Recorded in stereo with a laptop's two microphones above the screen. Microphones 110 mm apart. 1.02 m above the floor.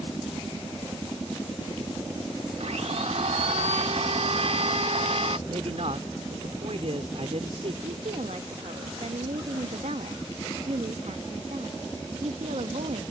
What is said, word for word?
Maybe not. The point is, I didn't see. You feel like the house, then moving is a balance. You lose half in a second. You feel a void.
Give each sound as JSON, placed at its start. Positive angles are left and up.
{"t": 2.6, "sound": "a blender", "side_deg": -75}
{"t": 5.5, "sound": "a man speaking", "side_deg": -70}
{"t": 7.8, "sound": "a woman speaking", "side_deg": -75}